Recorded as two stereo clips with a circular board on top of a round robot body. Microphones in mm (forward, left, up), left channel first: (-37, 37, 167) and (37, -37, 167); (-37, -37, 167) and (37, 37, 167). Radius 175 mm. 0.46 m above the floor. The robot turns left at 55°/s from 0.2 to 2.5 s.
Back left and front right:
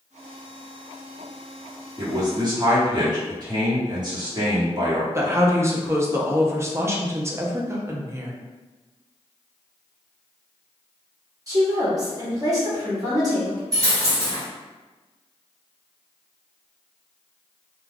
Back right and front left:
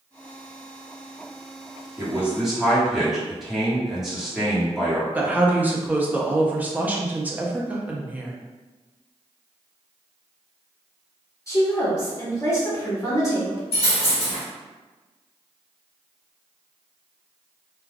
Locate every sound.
2.0 s a man speaking: 10° right, 1.5 m; by 5.0 s 40° right, 1.5 m
5.2 s a woman speaking: 15° right, 0.8 m
11.5 s a woman speaking: 85° right, 1.8 m
13.7 s a dropped coin: 100° right, 1.5 m